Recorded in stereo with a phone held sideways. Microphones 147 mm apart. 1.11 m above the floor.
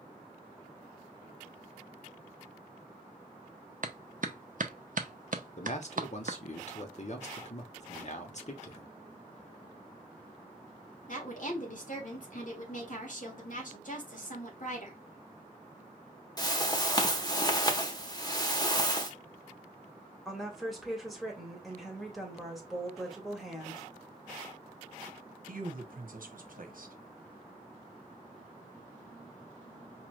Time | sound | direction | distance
3.8 | a clap | 60° right (ahead or behind) | 0.6 m
5.6 | a man speaking | 50° left (ahead or behind) | 1.0 m
11.1 | a woman speaking | 60° left (ahead or behind) | 1.4 m
16.4 | a whoosh | 25° left (ahead or behind) | 0.9 m
20.2 | a woman speaking | centre (ahead or behind) | 1.7 m
25.5 | a man speaking | 70° right (ahead or behind) | 1.0 m